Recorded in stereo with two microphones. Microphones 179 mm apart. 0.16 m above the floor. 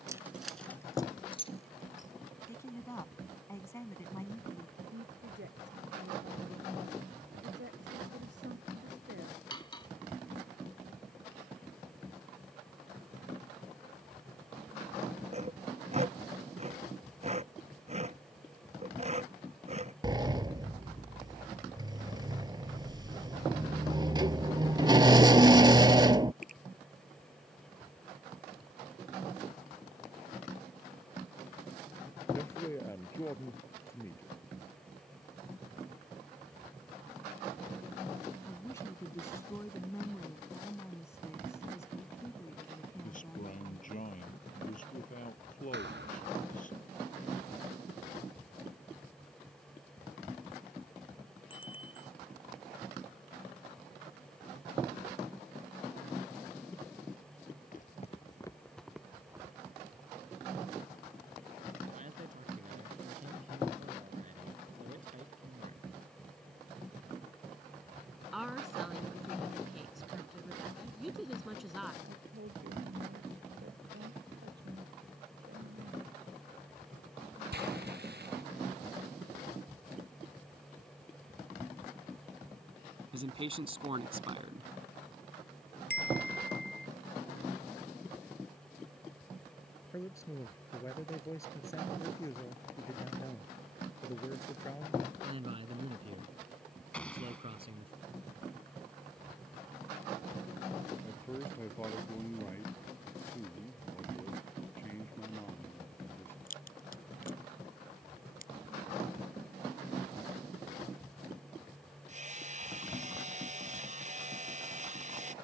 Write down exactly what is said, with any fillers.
Picking it up, I examined it minutely. Deep rejection. Rejection that is sunk to despair. And Jordan to meet you. I wish I could destroy the memory of all my mistakes as completely as I can. This brown giant was without clothes. Are selling for three hundred cakes, corrected Rebecca. You did as much as I. His impatient scorn expired. Her lips moved, but whether they voiced consent or refusal, he did not know. For the words were drawn. By and by, the moon appeared. Slow crossing. At first I thought of going right, but soon, although I changed my mind.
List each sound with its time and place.
0.1 s keys jangling: 20° right (ahead or behind); by 2.1 s 45° left (ahead or behind)
2.5 s a woman speaking: 15° left (ahead or behind)
4.8 s a woman speaking: 80° right
9.5 s cutlery clinking: 25° left (ahead or behind)
15.3 s sawing: 40° right (ahead or behind)
20.0 s a sliding door: 25° right (ahead or behind)
26.4 s a finger snap: 50° right (ahead or behind)
32.3 s a man speaking: 15° left (ahead or behind)
38.4 s a woman speaking: 15° left (ahead or behind)
43.0 s a man speaking: 45° left (ahead or behind)
45.7 s a thud: 75° right (ahead or behind)
51.5 s a bicycle bell: 30° left (ahead or behind)
57.7 s footsteps: 50° left (ahead or behind); by 59.7 s 20° right (ahead or behind)
61.9 s a man speaking: 45° right (ahead or behind)
68.3 s a woman speaking: centre (ahead or behind)
72.0 s a woman speaking: 70° right (ahead or behind)
77.5 s frying: 65° right (ahead or behind)
83.1 s a man speaking: 30° right (ahead or behind)
85.9 s a bell: 65° left (ahead or behind)
89.9 s a man speaking: 20° left (ahead or behind)
95.2 s a man speaking: 35° right (ahead or behind)
96.9 s an explosion: 5° left (ahead or behind)
101.0 s a man speaking: 10° left (ahead or behind)
106.5 s a crack: 55° left (ahead or behind)
112.1 s hammering: 40° right (ahead or behind)